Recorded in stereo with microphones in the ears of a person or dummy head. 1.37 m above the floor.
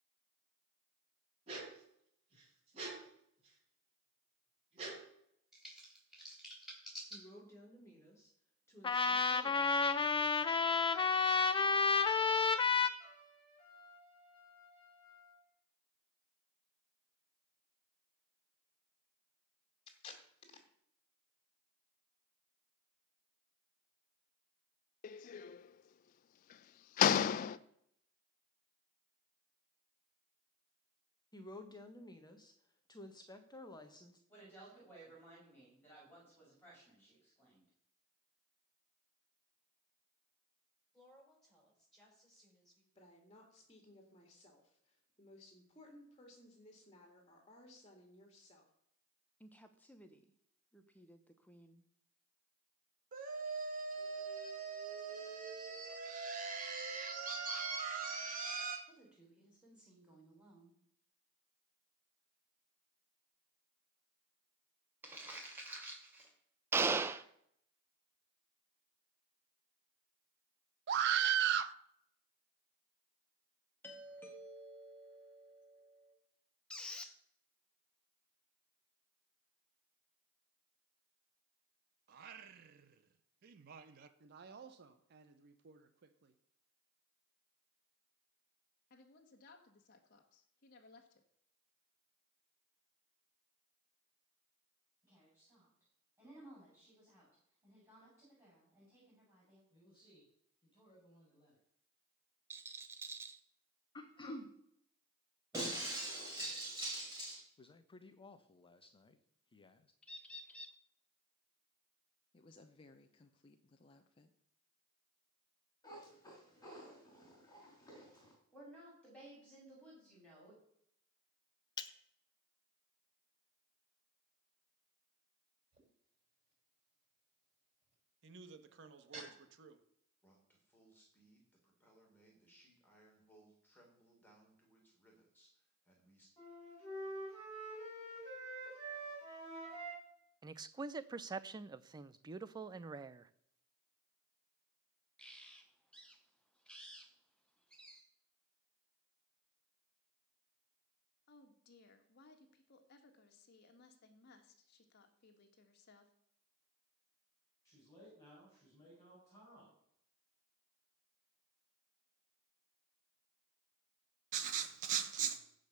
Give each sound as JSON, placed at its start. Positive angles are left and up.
{"t": 1.5, "sound": "a dog barking", "side_deg": -35, "distance_m": 4.0}
{"t": 5.5, "sound": "a crack", "side_deg": 0, "distance_m": 4.0}
{"t": 7.1, "sound": "a woman speaking", "side_deg": 10, "distance_m": 4.5}
{"t": 8.8, "sound": "a trumpet", "side_deg": 25, "distance_m": 0.6}
{"t": 13.0, "sound": "a trumpet", "side_deg": 5, "distance_m": 7.5}
{"t": 19.9, "sound": "tape being pulled", "side_deg": 35, "distance_m": 2.0}
{"t": 25.0, "sound": "a door slam", "side_deg": 50, "distance_m": 0.5}
{"t": 31.3, "sound": "a woman speaking", "side_deg": 20, "distance_m": 1.4}
{"t": 34.3, "sound": "a woman speaking", "side_deg": 10, "distance_m": 7.5}
{"t": 40.9, "sound": "a woman speaking", "side_deg": 0, "distance_m": 5.0}
{"t": 43.0, "sound": "a woman speaking", "side_deg": 25, "distance_m": 2.5}
{"t": 49.4, "sound": "a woman speaking", "side_deg": 5, "distance_m": 1.1}
{"t": 53.1, "sound": "a scream", "side_deg": -45, "distance_m": 1.9}
{"t": 58.9, "sound": "a woman speaking", "side_deg": -5, "distance_m": 4.5}
{"t": 65.0, "sound": "crumpling", "side_deg": -10, "distance_m": 3.0}
{"t": 66.7, "sound": "a gunshot", "side_deg": -10, "distance_m": 0.6}
{"t": 70.9, "sound": "a scream", "side_deg": -65, "distance_m": 0.7}
{"t": 73.8, "sound": "a doorbell", "side_deg": 5, "distance_m": 1.6}
{"t": 76.7, "sound": "a squeak", "side_deg": 5, "distance_m": 1.2}
{"t": 82.1, "sound": "singing", "side_deg": -55, "distance_m": 1.0}
{"t": 84.2, "sound": "a man speaking", "side_deg": -65, "distance_m": 0.9}
{"t": 88.9, "sound": "a woman speaking", "side_deg": 55, "distance_m": 1.3}
{"t": 95.0, "sound": "a woman speaking", "side_deg": -10, "distance_m": 8.0}
{"t": 99.7, "sound": "a man speaking", "side_deg": 25, "distance_m": 7.5}
{"t": 102.5, "sound": "a rattle", "side_deg": -10, "distance_m": 0.9}
{"t": 104.0, "sound": "throat clearing", "side_deg": 25, "distance_m": 1.5}
{"t": 105.5, "sound": "breaking glass", "side_deg": -20, "distance_m": 5.5}
{"t": 107.6, "sound": "a man speaking", "side_deg": 30, "distance_m": 1.0}
{"t": 110.0, "sound": "a bird", "side_deg": 5, "distance_m": 1.0}
{"t": 112.3, "sound": "a woman speaking", "side_deg": 35, "distance_m": 0.8}
{"t": 115.8, "sound": "a cat meowing", "side_deg": 20, "distance_m": 4.0}
{"t": 118.5, "sound": "a woman speaking", "side_deg": 5, "distance_m": 7.0}
{"t": 121.8, "sound": "breaking glass", "side_deg": 25, "distance_m": 0.8}
{"t": 125.7, "sound": "knocking", "side_deg": -35, "distance_m": 6.5}
{"t": 128.2, "sound": "a man speaking", "side_deg": -75, "distance_m": 1.4}
{"t": 130.2, "sound": "a man speaking", "side_deg": 10, "distance_m": 4.0}
{"t": 136.4, "sound": "a flute", "side_deg": 10, "distance_m": 7.5}
{"t": 140.4, "sound": "a man speaking", "side_deg": -25, "distance_m": 0.5}
{"t": 145.2, "sound": "a bird", "side_deg": 0, "distance_m": 1.1}
{"t": 151.3, "sound": "a woman speaking", "side_deg": 65, "distance_m": 1.7}
{"t": 157.7, "sound": "a man speaking", "side_deg": 15, "distance_m": 8.5}
{"t": 164.3, "sound": "writing", "side_deg": -45, "distance_m": 1.3}